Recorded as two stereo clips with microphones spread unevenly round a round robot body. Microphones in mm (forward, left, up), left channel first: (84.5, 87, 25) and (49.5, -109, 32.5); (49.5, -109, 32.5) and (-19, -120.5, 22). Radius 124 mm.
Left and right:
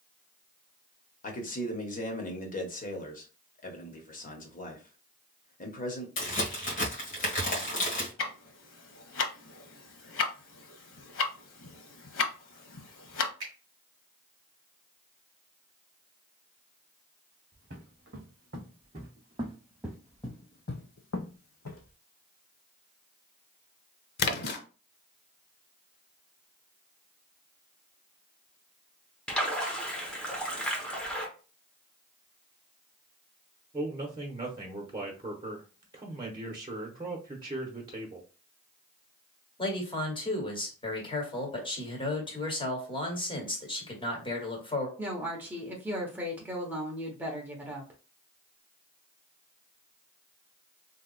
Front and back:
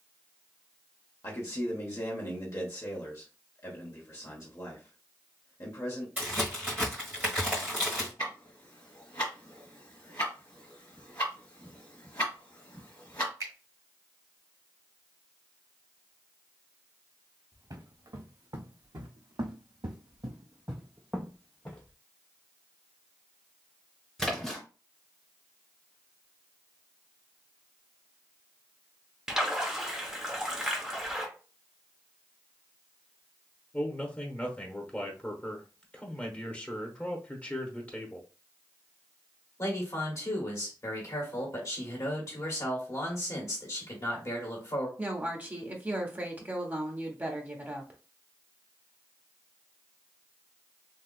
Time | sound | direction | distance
1.2 | a man speaking | 55° left | 1.2 m
6.2 | a crack | 125° left | 1.3 m
8.2 | ticking | 75° left | 0.9 m
13.4 | a finger snap | 170° right | 2 m
17.5 | footsteps | 145° right | 1.9 m
24.2 | a splash | 100° left | 0.5 m
29.3 | a splash | 150° left | 0.8 m
33.7 | a man speaking | 55° right | 0.9 m
39.6 | a man speaking | 35° left | 1.6 m
45.0 | a woman speaking | straight behind | 0.9 m